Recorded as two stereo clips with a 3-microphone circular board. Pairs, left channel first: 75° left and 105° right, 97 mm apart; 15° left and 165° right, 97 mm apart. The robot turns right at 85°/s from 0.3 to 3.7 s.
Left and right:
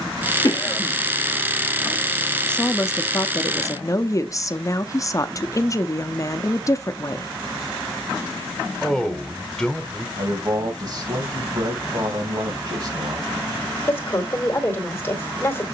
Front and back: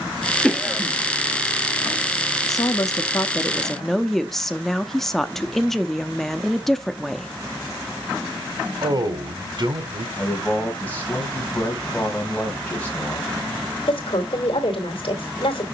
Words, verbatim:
Saul must have thought that it was of no use, so now he sought to injure the young man in a different way. Oh, don't we? I evolved a slightly bright thought on life just now. It's code for the other domestics. Message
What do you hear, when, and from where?
0.4 s a cough: 95° left, 1.1 m; by 0.9 s 140° left, 1.1 m
2.5 s a woman speaking: 5° right, 0.7 m; by 7.3 s 100° left, 0.7 m
8.8 s a man speaking: 160° left, 1.6 m
10.2 s a man speaking: 60° right, 3.5 m
13.9 s a woman speaking: 10° left, 2.5 m